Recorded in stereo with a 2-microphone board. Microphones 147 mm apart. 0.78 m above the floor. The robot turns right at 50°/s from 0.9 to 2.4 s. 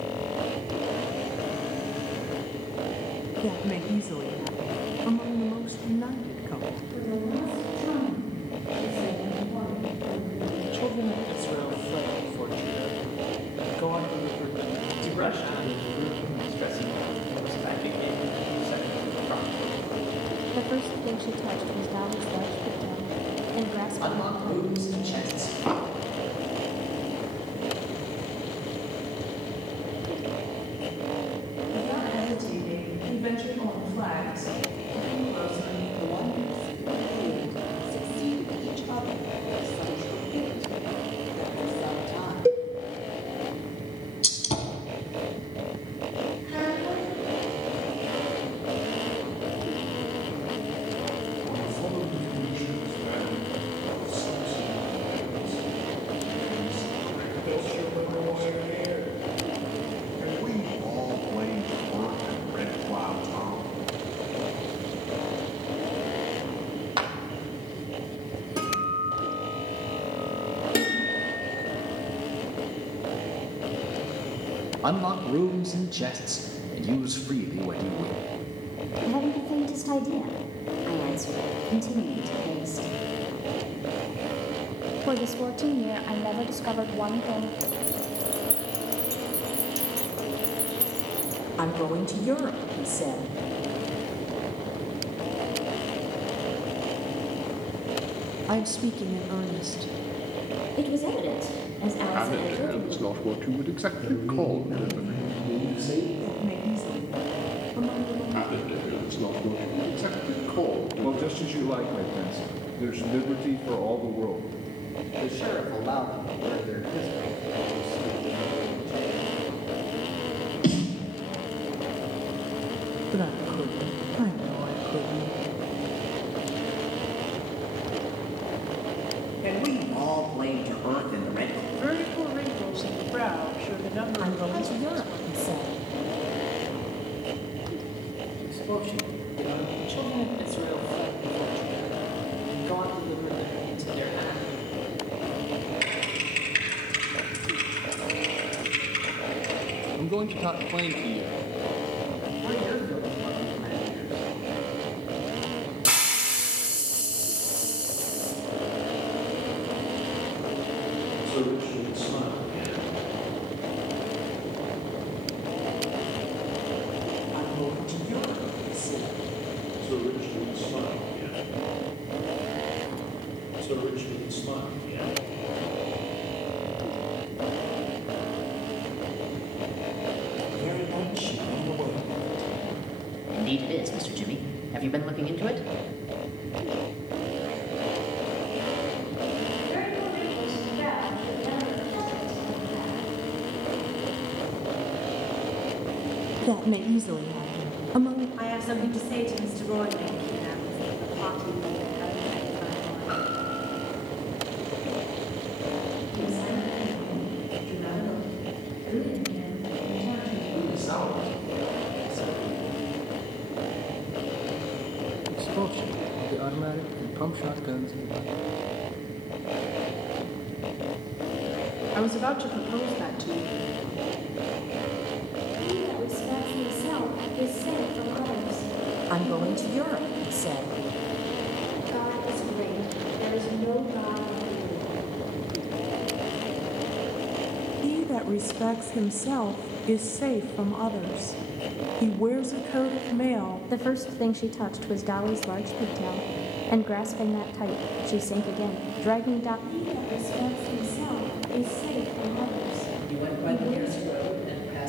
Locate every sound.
3.4 s a woman speaking: 10° left (ahead or behind), 0.5 m
6.9 s a woman speaking: 35° left (ahead or behind), 4 m
10.6 s a woman speaking: 40° left (ahead or behind), 1.1 m
15.0 s a man speaking: 40° left (ahead or behind), 1.6 m
20.6 s a woman speaking: 30° right (ahead or behind), 0.9 m
24.0 s a man speaking: 40° left (ahead or behind), 4 m
25.7 s an explosion: 5° right (ahead or behind), 0.5 m
31.7 s a woman speaking: 45° left (ahead or behind), 5.5 m
36.0 s a woman speaking: 45° left (ahead or behind), 1.9 m
42.5 s a cowbell: 15° right (ahead or behind), 1.3 m
44.2 s a gunshot: 45° left (ahead or behind), 1.1 m
46.4 s a child speaking: 5° right (ahead or behind), 4 m
51.5 s a man speaking: 40° left (ahead or behind), 3.5 m
57.5 s a man speaking: 50° right (ahead or behind), 2.5 m
60.2 s a man speaking: 25° right (ahead or behind), 1.2 m
67.0 s a clap: 35° right (ahead or behind), 0.7 m
68.6 s a guitar: 25° right (ahead or behind), 1.8 m
70.8 s a guitar: 75° left (ahead or behind), 1.5 m
74.8 s a man speaking: 25° right (ahead or behind), 0.7 m
79.1 s a woman speaking: 20° left (ahead or behind), 1.4 m
85.1 s a woman speaking: 20° right (ahead or behind), 0.7 m
87.6 s keys jangling: 25° right (ahead or behind), 0.6 m
91.6 s a woman speaking: 15° left (ahead or behind), 1.2 m
98.5 s a woman speaking: 25° right (ahead or behind), 0.6 m
100.8 s a woman speaking: 40° left (ahead or behind), 1.3 m
102.2 s a man speaking: 10° right (ahead or behind), 0.9 m
104.0 s a man speaking: 10° left (ahead or behind), 4 m
106.2 s a woman speaking: 20° right (ahead or behind), 1.0 m
108.3 s a man speaking: 60° left (ahead or behind), 1.6 m
111.0 s a man speaking: 10° right (ahead or behind), 0.9 m
115.2 s a man speaking: 30° left (ahead or behind), 2 m
120.6 s a snare drum: 65° left (ahead or behind), 1.4 m
123.1 s a woman speaking: 30° right (ahead or behind), 0.9 m
129.4 s a man speaking: 70° left (ahead or behind), 1.0 m
131.8 s a woman speaking: 5° left (ahead or behind), 1.3 m
134.2 s a woman speaking: 25° right (ahead or behind), 0.7 m
138.4 s a man speaking: 65° left (ahead or behind), 1.9 m
139.8 s a woman speaking: 45° left (ahead or behind), 1.7 m
145.8 s typing on a keyboard: 70° right (ahead or behind), 3 m
150.0 s a man speaking: 35° right (ahead or behind), 0.5 m
152.4 s a man speaking: centre (ahead or behind), 7 m
155.8 s a hiss: 10° right (ahead or behind), 1.2 m
161.2 s a man speaking: 70° left (ahead or behind), 4.5 m
167.3 s a woman speaking: 60° left (ahead or behind), 2 m
169.8 s a man speaking: 15° left (ahead or behind), 2.0 m
173.6 s a man speaking: 55° left (ahead or behind), 2.5 m
180.4 s a man speaking: 55° right (ahead or behind), 2 m
183.3 s a man speaking: 5° right (ahead or behind), 1.3 m
189.6 s a woman speaking: 70° left (ahead or behind), 3.5 m
196.4 s a woman speaking: 30° right (ahead or behind), 0.5 m
198.4 s a woman speaking: 5° left (ahead or behind), 2.5 m
203.1 s a piano: 5° left (ahead or behind), 6.5 m
206.1 s a woman speaking: 70° left (ahead or behind), 4.5 m
210.5 s a woman speaking: 35° left (ahead or behind), 2 m
215.3 s a man speaking: 30° right (ahead or behind), 0.7 m
221.9 s a woman speaking: 10° left (ahead or behind), 1.4 m
225.6 s a woman speaking: 20° right (ahead or behind), 2 m
229.1 s a woman speaking: 20° right (ahead or behind), 0.7 m
231.9 s a woman speaking: 70° left (ahead or behind), 2.5 m
237.8 s a woman speaking: 15° left (ahead or behind), 0.6 m
243.7 s a woman speaking: 20° left (ahead or behind), 0.6 m
249.7 s a woman speaking: 40° left (ahead or behind), 2.5 m
253.1 s a man speaking: 65° left (ahead or behind), 4.5 m